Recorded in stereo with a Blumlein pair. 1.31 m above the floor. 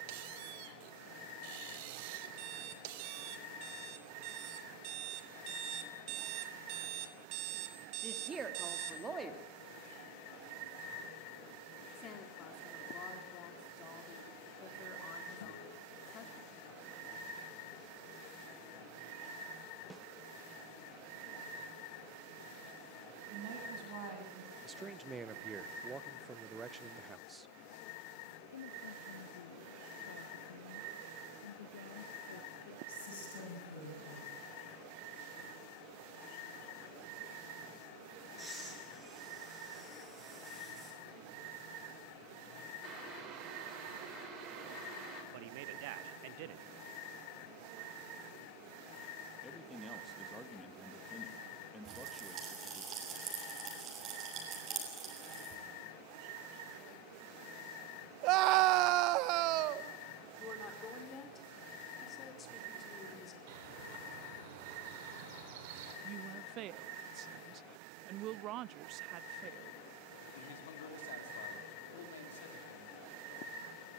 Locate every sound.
0.1 s a squeak: 50° right, 1.6 m
2.4 s an alarm clock: 45° right, 1.5 m
8.0 s a woman speaking: 15° right, 3 m
11.9 s a woman speaking: 35° left, 4 m
15.4 s a guitar: 60° left, 3.5 m
19.9 s a snare drum: 5° right, 0.5 m
23.3 s a woman speaking: 45° right, 8 m
24.6 s a man speaking: 15° right, 1.1 m
28.5 s a woman speaking: 60° left, 1.0 m
32.9 s a woman speaking: 55° left, 7.5 m
38.4 s breathing: 5° right, 10 m
42.8 s boiling: 30° right, 5.5 m
45.3 s a man speaking: 50° right, 1.8 m
49.4 s a man speaking: 10° left, 2.5 m
51.9 s a pop: 25° right, 8 m
58.2 s a scream: 40° right, 1.3 m
60.4 s a woman speaking: 25° left, 5 m
63.5 s a bird: 50° right, 3.5 m
66.0 s a woman speaking: 35° right, 0.6 m
70.3 s a man speaking: 60° left, 3 m